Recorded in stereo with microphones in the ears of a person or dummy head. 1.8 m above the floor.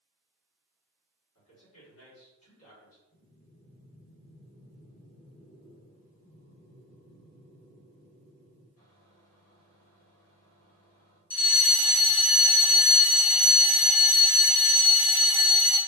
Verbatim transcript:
Consecutive nights, two doctors.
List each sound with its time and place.
1.4 s a man speaking: 70° left (ahead or behind), 1.8 m; by 3.0 s 80° left, 1.9 m
3.1 s breathing: 75° left (ahead or behind), 2.0 m
8.8 s a microwave: 55° left (ahead or behind), 1.9 m
11.3 s a fire alarm: 25° left (ahead or behind), 0.9 m